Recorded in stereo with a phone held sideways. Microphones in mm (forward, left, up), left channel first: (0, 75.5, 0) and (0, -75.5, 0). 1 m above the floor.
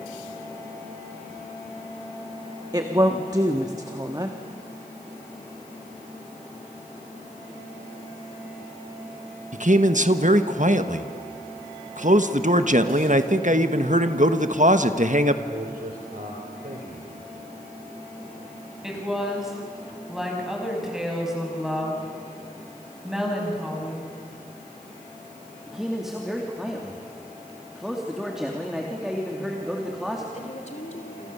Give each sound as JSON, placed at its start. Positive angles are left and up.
{"t": 2.7, "sound": "a woman speaking", "side_deg": -25, "distance_m": 1.4}
{"t": 9.5, "sound": "a man speaking", "side_deg": -55, "distance_m": 1.3}
{"t": 15.5, "sound": "a man speaking", "side_deg": -85, "distance_m": 3.0}
{"t": 18.8, "sound": "a woman speaking", "side_deg": -5, "distance_m": 6.5}
{"t": 25.7, "sound": "a man speaking", "side_deg": -5, "distance_m": 2.5}
{"t": 30.3, "sound": "a woman speaking", "side_deg": 50, "distance_m": 3.5}